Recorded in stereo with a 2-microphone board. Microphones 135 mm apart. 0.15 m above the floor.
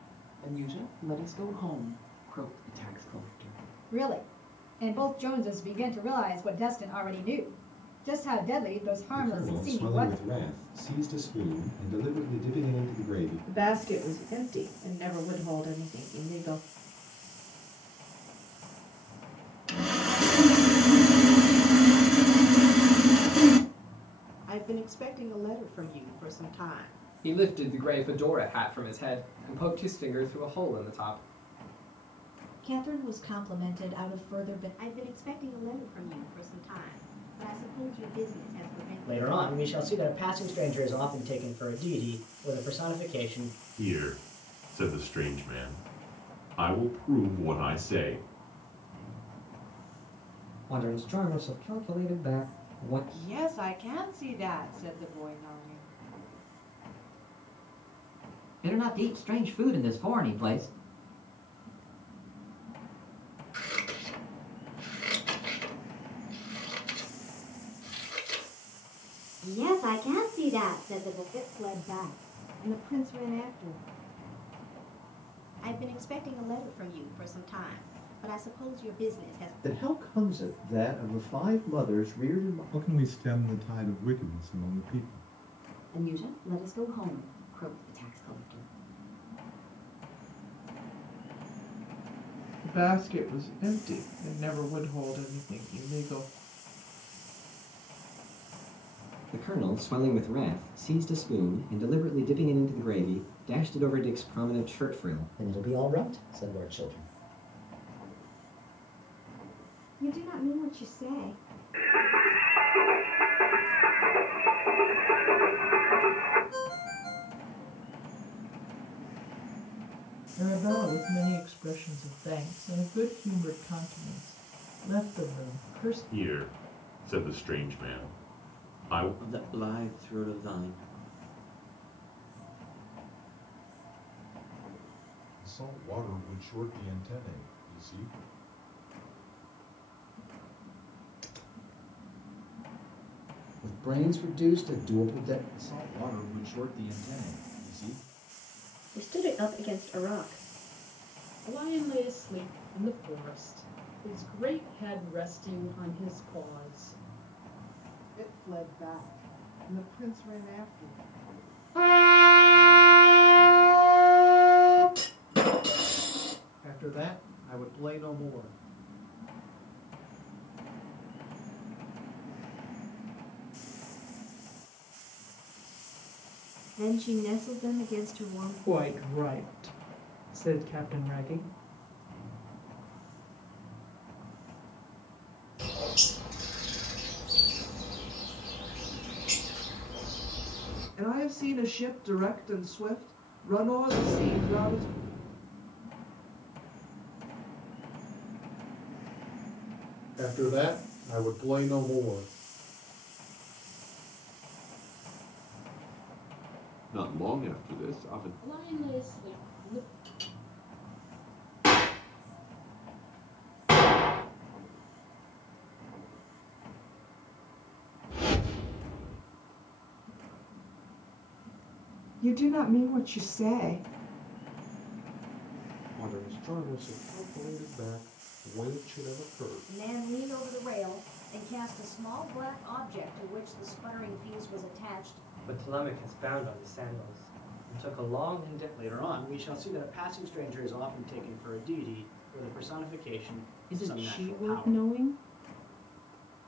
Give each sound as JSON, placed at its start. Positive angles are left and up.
{"t": 0.4, "sound": "a woman speaking", "side_deg": -35, "distance_m": 1.3}
{"t": 3.9, "sound": "a woman speaking", "side_deg": 15, "distance_m": 1.2}
{"t": 9.2, "sound": "a man speaking", "side_deg": 30, "distance_m": 3.0}
{"t": 13.5, "sound": "a woman speaking", "side_deg": 20, "distance_m": 2.5}
{"t": 19.7, "sound": "sawing", "side_deg": -5, "distance_m": 0.8}
{"t": 24.5, "sound": "a woman speaking", "side_deg": 25, "distance_m": 1.1}
{"t": 27.2, "sound": "a man speaking", "side_deg": 20, "distance_m": 1.2}
{"t": 32.6, "sound": "a woman speaking", "side_deg": -30, "distance_m": 1.8}
{"t": 34.8, "sound": "a woman speaking", "side_deg": -10, "distance_m": 1.3}
{"t": 39.1, "sound": "a man speaking", "side_deg": 40, "distance_m": 1.6}
{"t": 43.8, "sound": "a man speaking", "side_deg": -15, "distance_m": 1.5}
{"t": 50.7, "sound": "a man speaking", "side_deg": 15, "distance_m": 3.0}
{"t": 53.1, "sound": "a woman speaking", "side_deg": -5, "distance_m": 1.3}
{"t": 58.6, "sound": "a man speaking", "side_deg": -15, "distance_m": 1.3}
{"t": 63.5, "sound": "scissors", "side_deg": 10, "distance_m": 1.7}
{"t": 69.4, "sound": "a woman speaking", "side_deg": -20, "distance_m": 1.6}
{"t": 71.3, "sound": "a woman speaking", "side_deg": -10, "distance_m": 1.1}
{"t": 75.6, "sound": "a woman speaking", "side_deg": 0, "distance_m": 1.1}
{"t": 79.6, "sound": "a man speaking", "side_deg": 20, "distance_m": 1.9}
{"t": 82.7, "sound": "a man speaking", "side_deg": -5, "distance_m": 1.6}
{"t": 85.9, "sound": "a woman speaking", "side_deg": 20, "distance_m": 1.3}
{"t": 92.6, "sound": "a woman speaking", "side_deg": 40, "distance_m": 2.0}
{"t": 99.3, "sound": "a man speaking", "side_deg": 10, "distance_m": 1.2}
{"t": 105.4, "sound": "a man speaking", "side_deg": 5, "distance_m": 2.0}
{"t": 110.0, "sound": "a woman speaking", "side_deg": 10, "distance_m": 1.2}
{"t": 111.7, "sound": "singing", "side_deg": 0, "distance_m": 1.4}
{"t": 116.5, "sound": "a ringtone", "side_deg": -5, "distance_m": 2.5}
{"t": 120.4, "sound": "a woman speaking", "side_deg": -20, "distance_m": 1.8}
{"t": 126.1, "sound": "a man speaking", "side_deg": 15, "distance_m": 1.5}
{"t": 129.2, "sound": "a man speaking", "side_deg": 20, "distance_m": 1.2}
{"t": 135.4, "sound": "a man speaking", "side_deg": 30, "distance_m": 2.5}
{"t": 141.2, "sound": "a finger snap", "side_deg": 10, "distance_m": 2.5}
{"t": 143.6, "sound": "a man speaking", "side_deg": -35, "distance_m": 1.2}
{"t": 145.5, "sound": "a man speaking", "side_deg": -30, "distance_m": 1.4}
{"t": 148.9, "sound": "a woman speaking", "side_deg": 20, "distance_m": 2.0}
{"t": 151.5, "sound": "a woman speaking", "side_deg": 20, "distance_m": 2.0}
{"t": 158.2, "sound": "a woman speaking", "side_deg": 20, "distance_m": 2.0}
{"t": 161.8, "sound": "a trumpet", "side_deg": 40, "distance_m": 0.9}
{"t": 164.9, "sound": "a clunk", "side_deg": 35, "distance_m": 2.0}
{"t": 166.6, "sound": "a man speaking", "side_deg": 20, "distance_m": 1.1}
{"t": 176.8, "sound": "a woman speaking", "side_deg": 0, "distance_m": 1.0}
{"t": 178.7, "sound": "a woman speaking", "side_deg": 5, "distance_m": 1.9}
{"t": 185.6, "sound": "a bird", "side_deg": 0, "distance_m": 2.5}
{"t": 191.0, "sound": "a woman speaking", "side_deg": 0, "distance_m": 1.7}
{"t": 193.9, "sound": "an explosion", "side_deg": 35, "distance_m": 3.0}
{"t": 200.2, "sound": "a man speaking", "side_deg": 30, "distance_m": 2.5}
{"t": 206.9, "sound": "a man speaking", "side_deg": 0, "distance_m": 1.2}
{"t": 208.4, "sound": "a woman speaking", "side_deg": 35, "distance_m": 2.5}
{"t": 210.1, "sound": "a clink", "side_deg": 25, "distance_m": 1.8}
{"t": 211.6, "sound": "a gunshot", "side_deg": 15, "distance_m": 2.0}
{"t": 218.1, "sound": "a whoosh", "side_deg": 30, "distance_m": 2.0}
{"t": 222.2, "sound": "a woman speaking", "side_deg": 20, "distance_m": 1.1}
{"t": 226.0, "sound": "a man speaking", "side_deg": -5, "distance_m": 1.7}
{"t": 229.7, "sound": "a woman speaking", "side_deg": 25, "distance_m": 1.2}
{"t": 235.5, "sound": "a man speaking", "side_deg": -25, "distance_m": 1.5}
{"t": 238.8, "sound": "a man speaking", "side_deg": -10, "distance_m": 1.5}
{"t": 243.7, "sound": "a woman speaking", "side_deg": -5, "distance_m": 1.1}